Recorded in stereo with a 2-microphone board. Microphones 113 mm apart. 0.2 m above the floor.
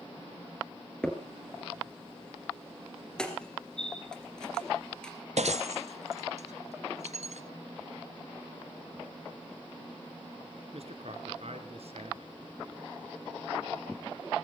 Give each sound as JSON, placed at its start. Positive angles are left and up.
{"t": 1.0, "sound": "a crack", "side_deg": 5, "distance_m": 2.5}
{"t": 5.4, "sound": "breaking glass", "side_deg": -80, "distance_m": 0.9}
{"t": 10.7, "sound": "a man speaking", "side_deg": -65, "distance_m": 3.0}